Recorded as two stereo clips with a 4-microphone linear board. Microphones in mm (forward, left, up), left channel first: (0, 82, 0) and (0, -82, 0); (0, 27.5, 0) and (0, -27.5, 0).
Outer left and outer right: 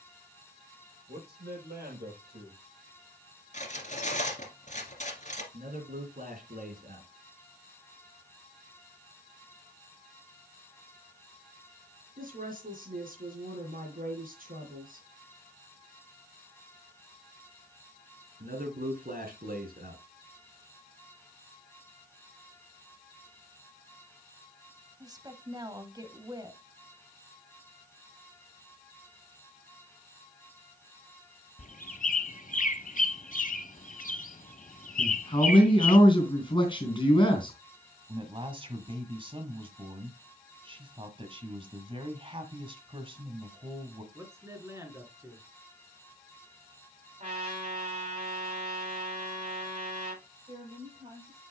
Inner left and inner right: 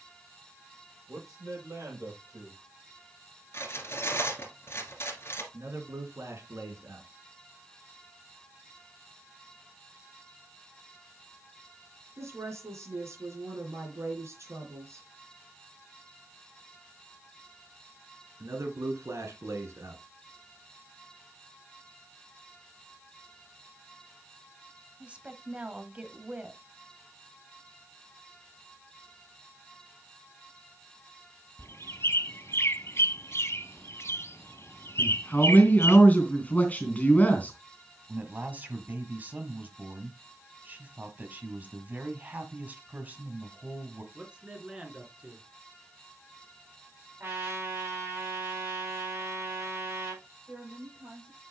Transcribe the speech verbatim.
What's Ned Land up to? Another blue flash blazed up. This restlessness was one of my greatest troubles. Another blue flash blazed up. I expect now I'll get wet. And how many hours of reflection do you ask? When at last her baby son was born, she thought that she was the very happiest person in the whole world. What's Ned Land up to? There are many kinds of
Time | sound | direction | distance
1.1 | a man speaking | 80° right | 5.5 m
3.5 | cutlery clinking | 50° left (ahead or behind) | 2 m
5.5 | a man speaking | 60° right (ahead or behind) | 3.5 m
12.2 | a woman speaking | 60° right (ahead or behind) | 3.5 m
18.4 | a man speaking | 65° right (ahead or behind) | 2.5 m
25.0 | a woman speaking | 25° right (ahead or behind) | 1.0 m
31.6 | a bird | 55° left (ahead or behind) | 0.6 m
35.0 | a man speaking | 30° left (ahead or behind) | 3 m
38.1 | a man speaking | 30° right (ahead or behind) | 1.7 m
44.1 | a man speaking | 15° right (ahead or behind) | 3.5 m
47.2 | a trumpet | 45° right (ahead or behind) | 5.5 m
50.5 | a woman speaking | 35° right (ahead or behind) | 4.5 m